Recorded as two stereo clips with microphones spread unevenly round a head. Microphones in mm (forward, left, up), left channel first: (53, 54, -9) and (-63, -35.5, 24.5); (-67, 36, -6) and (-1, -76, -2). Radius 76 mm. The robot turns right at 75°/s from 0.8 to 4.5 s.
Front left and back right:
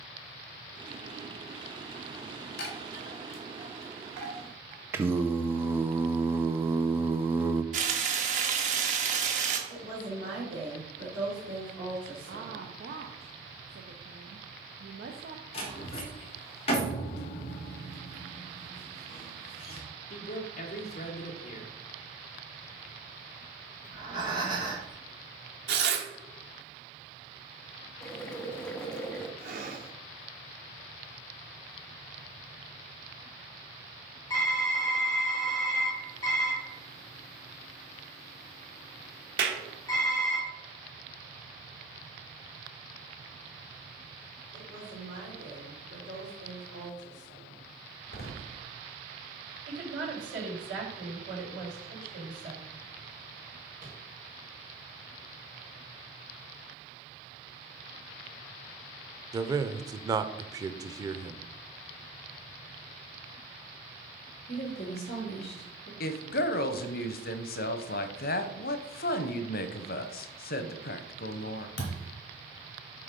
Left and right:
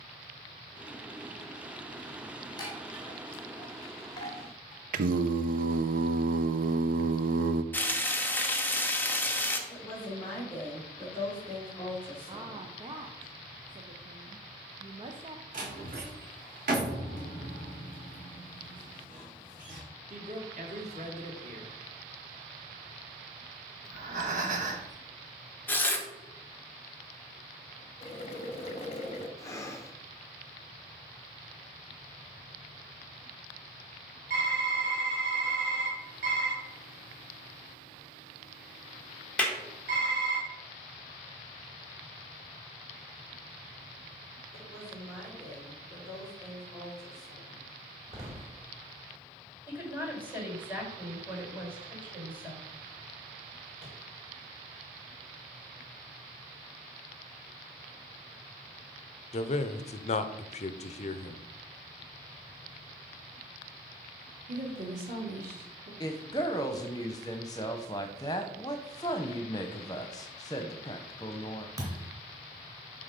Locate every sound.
2.6 s a chime: 55° left, 2 m; by 4.8 s 160° right, 2 m
4.9 s singing: 70° right, 0.5 m
7.7 s frying: 165° right, 1.2 m
9.7 s a woman speaking: 155° right, 2.5 m
12.3 s a woman speaking: 110° right, 0.8 m
15.5 s a door slam: 20° right, 2.5 m
20.1 s a man speaking: 10° right, 1.5 m
23.9 s breathing: 80° right, 1.3 m
25.7 s tearing paper: 165° right, 1.4 m
28.0 s boiling: 130° left, 1.0 m
29.4 s breathing: 170° right, 1.1 m
34.3 s typing on a keyboard: 35° right, 2.5 m
39.4 s a clap: 160° right, 1.9 m
44.5 s a woman speaking: 145° right, 4 m
48.1 s a door slam: 5° left, 2.0 m
49.7 s a woman speaking: 135° right, 4.5 m
53.8 s tapping: 100° right, 2.5 m
59.3 s a man speaking: 145° left, 0.6 m
64.5 s a woman speaking: 15° right, 3 m
66.0 s a woman speaking: 55° left, 0.8 m
71.8 s a thud: 5° left, 2.5 m